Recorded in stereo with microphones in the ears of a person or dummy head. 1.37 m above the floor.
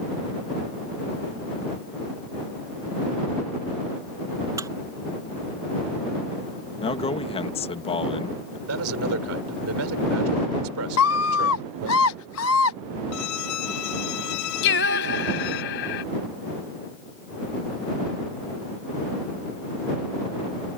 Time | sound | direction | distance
4.6 | dishes clattering | 15° right (ahead or behind) | ?
6.8 | a man speaking | 25° left (ahead or behind) | ?
8.7 | a man speaking | 85° right | ?
11.0 | a scream | 75° left (ahead or behind) | ?
13.1 | a violin | 90° left | ?
14.6 | singing | 50° left (ahead or behind) | ?